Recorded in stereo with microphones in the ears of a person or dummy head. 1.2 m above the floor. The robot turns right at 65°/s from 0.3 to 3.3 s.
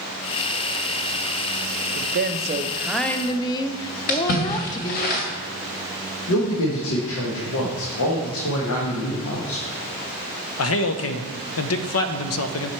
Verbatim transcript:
You've been so kind to me, or up to me. You'll begin to take charge at once. All that's going on in the house. A hail came, and Dick flattened himself in it.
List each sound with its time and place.
1.9 s a woman speaking: 65° right, 0.5 m; by 5.1 s 25° left, 0.5 m
4.1 s a splash: 45° left (ahead or behind), 1.1 m
6.3 s a man speaking: 75° left (ahead or behind), 1.3 m
10.6 s a man speaking: 65° left (ahead or behind), 0.6 m